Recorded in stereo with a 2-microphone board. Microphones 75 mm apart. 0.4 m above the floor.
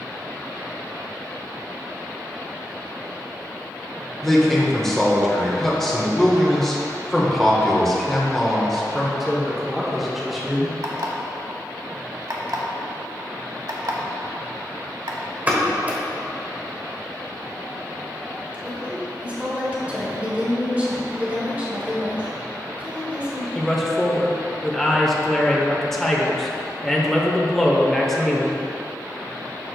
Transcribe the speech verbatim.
They came from solitary huts in the wilderness, from populous campons, from... So the clock was just reading. He rushed forward, with eyes glaring like a tiger's, and leveled a blow at Maximilian.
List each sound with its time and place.
4.2 s a man speaking: 5° left (ahead or behind), 1.1 m
9.2 s a man speaking: centre (ahead or behind), 0.9 m
10.8 s an alarm clock: 60° right (ahead or behind), 0.9 m
15.5 s a pop: 25° right (ahead or behind), 0.9 m
18.6 s a woman speaking: 20° right (ahead or behind), 1.7 m
23.6 s a man speaking: 5° left (ahead or behind), 0.8 m